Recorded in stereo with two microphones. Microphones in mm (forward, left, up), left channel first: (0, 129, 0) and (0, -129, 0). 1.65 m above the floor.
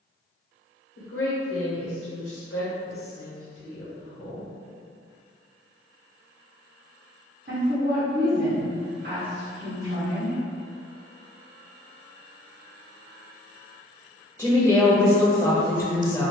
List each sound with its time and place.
1.0 s a woman speaking: 55° left (ahead or behind), 1.1 m
7.5 s a woman speaking: 45° right (ahead or behind), 1.0 m
14.4 s a woman speaking: 10° left (ahead or behind), 0.8 m